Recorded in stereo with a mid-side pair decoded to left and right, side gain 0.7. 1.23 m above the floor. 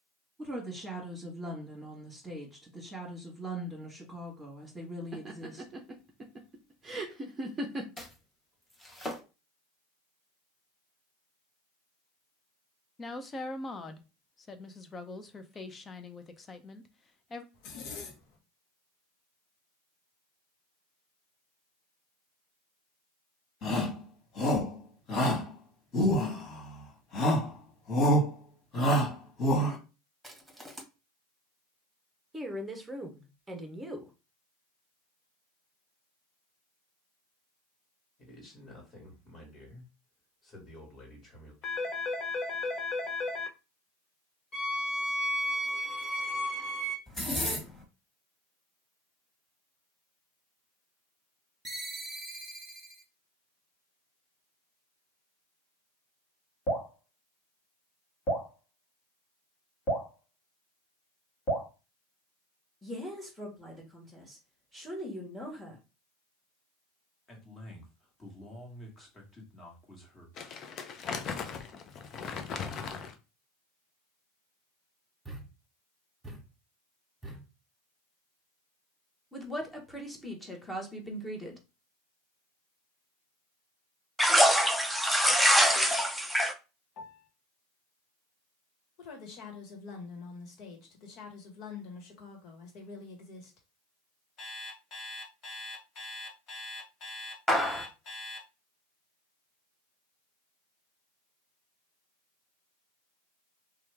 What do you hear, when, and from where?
0.4 s a woman speaking: 20° right, 1.4 m
5.1 s laughter: 25° right, 0.6 m
8.0 s chopping: 10° left, 1.1 m
13.0 s a woman speaking: 25° left, 0.6 m
17.5 s a zipper: 60° left, 0.9 m
23.6 s a shout: 40° left, 2 m
30.2 s crushing: 5° right, 1.8 m
32.3 s a woman speaking: 15° right, 0.9 m
38.2 s a man speaking: 30° left, 1.8 m
41.6 s a phone ringing: 40° left, 0.7 m
44.5 s a violin: 30° left, 1.4 m
47.1 s a zipper: 10° left, 1.8 m
51.6 s a ringtone: 15° right, 1.4 m
56.7 s dripping: 45° left, 1.8 m
62.8 s a woman speaking: straight ahead, 1.4 m
67.3 s a man speaking: 25° left, 1.6 m
70.4 s crumpling: 40° left, 0.5 m
75.2 s a thud: 10° right, 1.6 m
79.3 s a woman speaking: 5° left, 1.1 m
84.2 s a splash: straight ahead, 0.5 m
87.0 s a piano: 45° left, 0.8 m
89.0 s a woman speaking: 55° left, 1.4 m
94.4 s an alarm clock: 45° left, 1.3 m
97.5 s a clap: 5° left, 1.0 m